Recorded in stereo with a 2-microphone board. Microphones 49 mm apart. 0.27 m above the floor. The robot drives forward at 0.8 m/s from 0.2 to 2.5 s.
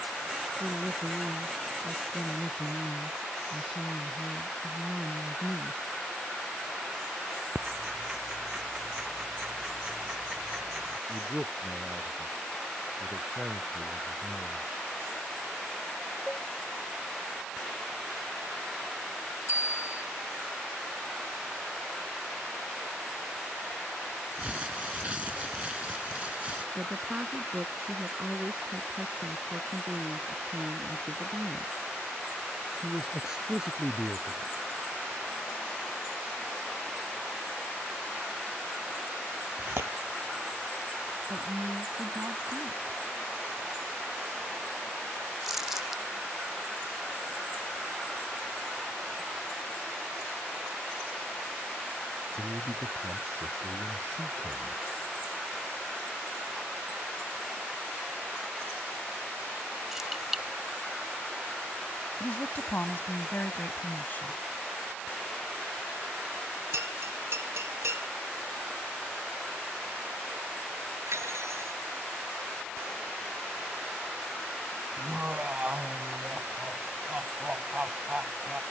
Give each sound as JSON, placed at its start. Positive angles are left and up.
{"t": 0.6, "sound": "a woman speaking", "side_deg": -10}
{"t": 2.1, "sound": "a woman speaking", "side_deg": 5}
{"t": 7.5, "sound": "ticking", "side_deg": -25}
{"t": 11.1, "sound": "a man speaking", "side_deg": -30}
{"t": 16.3, "sound": "a cowbell", "side_deg": 10}
{"t": 19.5, "sound": "a bicycle bell", "side_deg": -40}
{"t": 24.4, "sound": "crumpling", "side_deg": -30}
{"t": 26.8, "sound": "a woman speaking", "side_deg": -35}
{"t": 32.7, "sound": "a man speaking", "side_deg": -15}
{"t": 39.6, "sound": "tearing paper", "side_deg": -60}
{"t": 41.3, "sound": "a woman speaking", "side_deg": -55}
{"t": 45.4, "sound": "crumpling", "side_deg": -10}
{"t": 52.3, "sound": "a man speaking", "side_deg": -60}
{"t": 59.9, "sound": "keys jangling", "side_deg": -10}
{"t": 62.2, "sound": "a woman speaking", "side_deg": 40}
{"t": 66.7, "sound": "a bell", "side_deg": -65}
{"t": 71.1, "sound": "cutlery clinking", "side_deg": -75}
{"t": 75.0, "sound": "laughter", "side_deg": -30}